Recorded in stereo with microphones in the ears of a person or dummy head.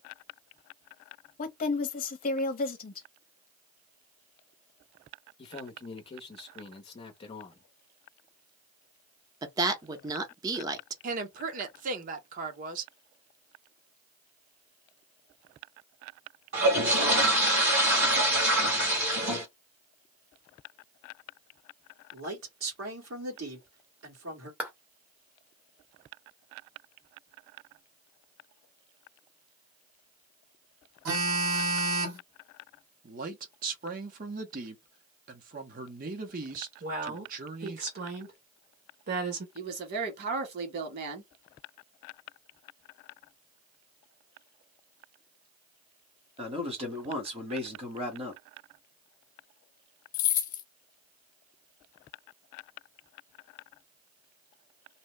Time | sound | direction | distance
1.4 | a woman speaking | 35° left (ahead or behind) | 0.8 m
5.4 | a man speaking | 25° left (ahead or behind) | 0.7 m
9.4 | a woman speaking | 30° right (ahead or behind) | 0.5 m
11.0 | a woman speaking | 45° right (ahead or behind) | 0.6 m
16.5 | a toilet flushing | 65° right (ahead or behind) | 1.4 m
22.1 | a man speaking | 75° right (ahead or behind) | 1.5 m
24.6 | a clap | 10° right (ahead or behind) | 0.9 m
31.1 | a phone buzzing | 70° right (ahead or behind) | 1.8 m
33.0 | a man speaking | 50° right (ahead or behind) | 0.7 m
36.8 | a woman speaking | 60° right (ahead or behind) | 1.2 m
39.5 | a woman speaking | 55° right (ahead or behind) | 1.4 m
46.4 | a man speaking | 40° right (ahead or behind) | 1.0 m
50.1 | keys jangling | 50° left (ahead or behind) | 0.5 m